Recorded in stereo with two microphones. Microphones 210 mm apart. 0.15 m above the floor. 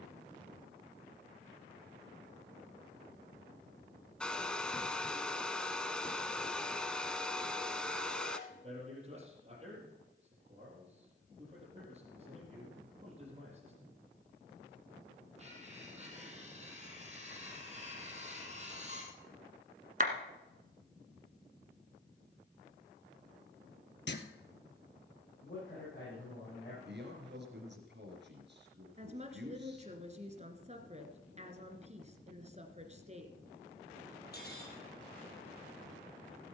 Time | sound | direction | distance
4.2 | a hair dryer | 5° left (ahead or behind) | 0.9 m
8.5 | a man speaking | 30° right (ahead or behind) | 4.5 m
15.4 | cutlery clinking | 30° right (ahead or behind) | 3.5 m
20.0 | a clap | 40° right (ahead or behind) | 1.3 m
24.1 | writing | 60° left (ahead or behind) | 1.1 m
25.4 | a man speaking | 40° left (ahead or behind) | 7.5 m
26.9 | a man speaking | 55° right (ahead or behind) | 3 m
29.0 | a woman speaking | 35° right (ahead or behind) | 1.7 m
34.3 | cutlery clinking | 50° left (ahead or behind) | 3 m